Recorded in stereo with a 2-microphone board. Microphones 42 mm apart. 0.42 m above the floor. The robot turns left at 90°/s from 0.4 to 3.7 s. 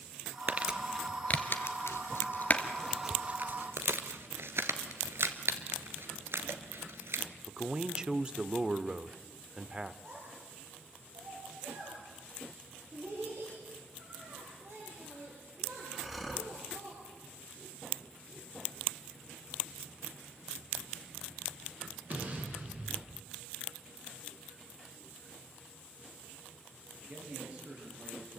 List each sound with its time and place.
0.5 s crumpling: 40° right (ahead or behind), 1.5 m; by 7.2 s 70° right (ahead or behind), 1.5 m
7.5 s a man speaking: 20° right (ahead or behind), 0.8 m
10.0 s a child speaking: 85° right, 7.5 m
15.9 s breathing: 10° right (ahead or behind), 4 m
22.1 s an explosion: 40° right (ahead or behind), 4 m
27.0 s a man speaking: 30° right (ahead or behind), 7.5 m